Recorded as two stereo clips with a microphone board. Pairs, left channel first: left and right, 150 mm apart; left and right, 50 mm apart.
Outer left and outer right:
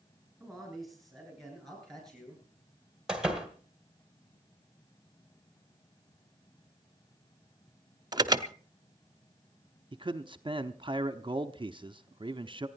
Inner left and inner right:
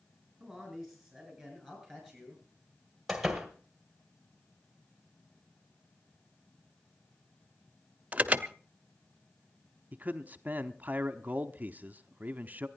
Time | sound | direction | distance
0.4 | a man speaking | centre (ahead or behind) | 7 m
3.1 | a door slam | 5° right (ahead or behind) | 2.5 m
8.1 | an alarm | 30° right (ahead or behind) | 0.7 m
9.9 | a man speaking | 35° right (ahead or behind) | 0.9 m